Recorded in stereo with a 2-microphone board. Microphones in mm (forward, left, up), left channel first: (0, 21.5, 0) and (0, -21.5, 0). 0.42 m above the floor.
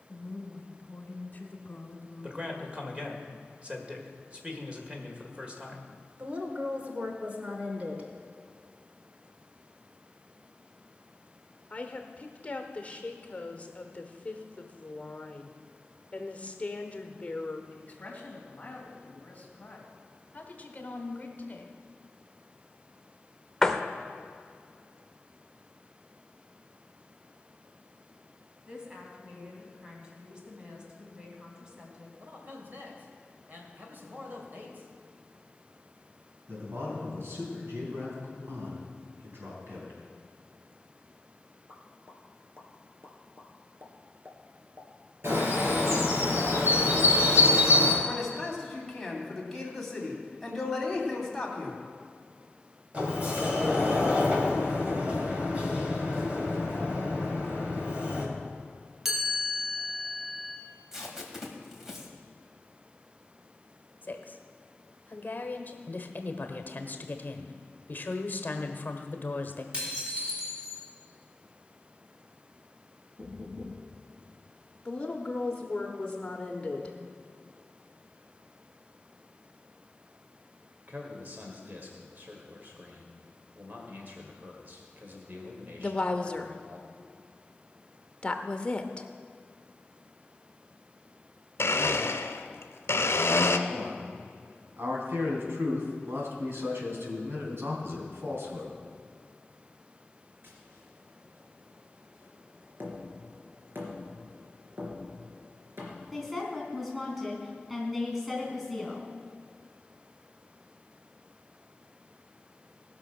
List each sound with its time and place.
0.1 s a woman speaking: 40° left (ahead or behind), 1.7 m
2.2 s a man speaking: 25° right (ahead or behind), 1.8 m
6.2 s a woman speaking: 35° right (ahead or behind), 1.2 m
11.7 s a woman speaking: 35° left (ahead or behind), 1.2 m
17.7 s a man speaking: 25° left (ahead or behind), 2.5 m
20.3 s a woman speaking: 40° left (ahead or behind), 1.4 m
23.6 s a door slam: 5° left (ahead or behind), 0.8 m
28.7 s a woman speaking: 20° right (ahead or behind), 3 m
32.2 s a man speaking: 45° right (ahead or behind), 2.5 m
36.5 s a man speaking: 65° right (ahead or behind), 4 m
41.7 s a pop: 60° right (ahead or behind), 1.5 m
45.2 s a bird: 65° right (ahead or behind), 4 m
48.0 s a man speaking: 5° left (ahead or behind), 3 m
52.9 s a sliding door: 35° right (ahead or behind), 2.5 m
59.0 s a chime: 10° right (ahead or behind), 2 m
60.9 s tape being pulled: 10° right (ahead or behind), 1.9 m
64.0 s a woman speaking: 50° left (ahead or behind), 1.2 m
65.9 s a woman speaking: 50° left (ahead or behind), 1.1 m
69.7 s dishes clattering: 25° right (ahead or behind), 3.5 m
73.2 s knocking: 50° right (ahead or behind), 5 m
74.8 s a woman speaking: 20° left (ahead or behind), 1.1 m
80.9 s a man speaking: 45° right (ahead or behind), 1.8 m
85.8 s a woman speaking: 25° left (ahead or behind), 0.8 m
91.6 s a blender: 80° left, 0.9 m
93.7 s a man speaking: 70° right (ahead or behind), 3 m
100.4 s tapping: 55° right (ahead or behind), 3.5 m
106.1 s a woman speaking: 5° right (ahead or behind), 4 m